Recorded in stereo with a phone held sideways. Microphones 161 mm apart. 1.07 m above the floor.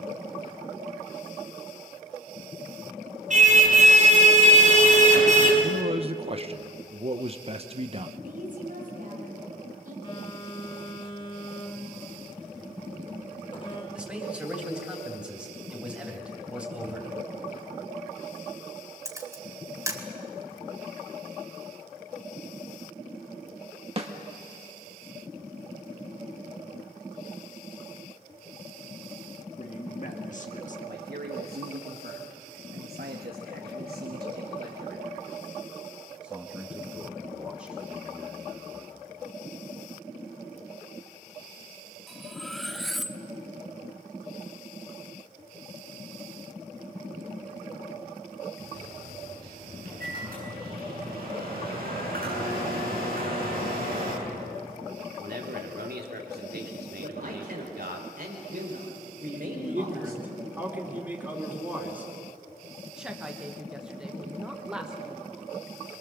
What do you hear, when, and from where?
3.3 s a car horn: 50° right (ahead or behind), 4 m
5.6 s a man speaking: 40° right (ahead or behind), 1.0 m
8.2 s a woman speaking: 55° right (ahead or behind), 5 m
10.0 s a phone buzzing: 30° left (ahead or behind), 5 m
13.9 s a man speaking: 5° right (ahead or behind), 3 m
19.1 s a camera shutter: 20° right (ahead or behind), 2.5 m
24.0 s a snare drum: 40° right (ahead or behind), 1.9 m
29.6 s a man speaking: 50° left (ahead or behind), 2.0 m
30.9 s a man speaking: 75° right (ahead or behind), 1.5 m
36.2 s a man speaking: 5° right (ahead or behind), 1.7 m
42.1 s cutlery clinking: centre (ahead or behind), 1.0 m
48.6 s a microwave: 70° right (ahead or behind), 10 m
55.2 s a man speaking: 80° right, 3 m
57.0 s a man speaking: 60° right (ahead or behind), 5.5 m
59.3 s a man speaking: 10° right (ahead or behind), 3 m
62.9 s a woman speaking: 5° right (ahead or behind), 1.1 m